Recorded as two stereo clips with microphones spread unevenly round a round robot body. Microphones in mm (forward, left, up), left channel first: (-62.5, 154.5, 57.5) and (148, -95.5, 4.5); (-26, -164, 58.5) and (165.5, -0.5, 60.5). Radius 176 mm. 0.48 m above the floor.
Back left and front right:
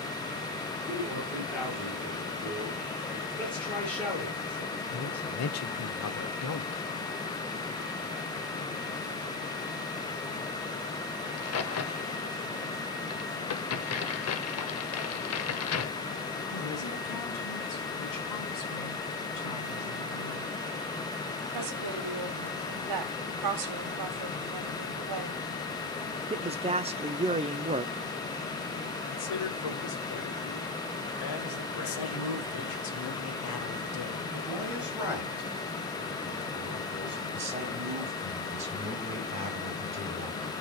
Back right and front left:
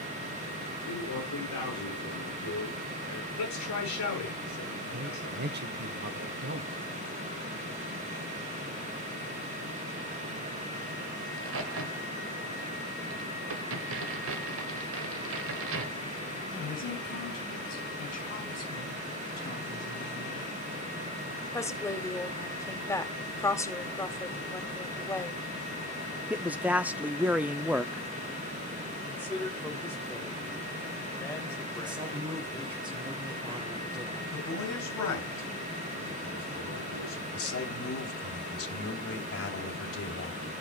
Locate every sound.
0.9 s a man speaking: 145° right, 8.5 m
3.3 s a man speaking: 145° right, 8.5 m
4.9 s a man speaking: 90° left, 1.3 m
11.3 s a crack: 80° left, 1.3 m
16.5 s a woman speaking: 165° left, 5 m
21.5 s a woman speaking: 60° right, 2.5 m
26.3 s a man speaking: 40° right, 0.8 m
29.1 s a man speaking: 140° left, 2.5 m
31.8 s a man speaking: 115° left, 2.5 m
34.3 s a man speaking: 135° right, 7.5 m
37.3 s a man speaking: 115° right, 3.5 m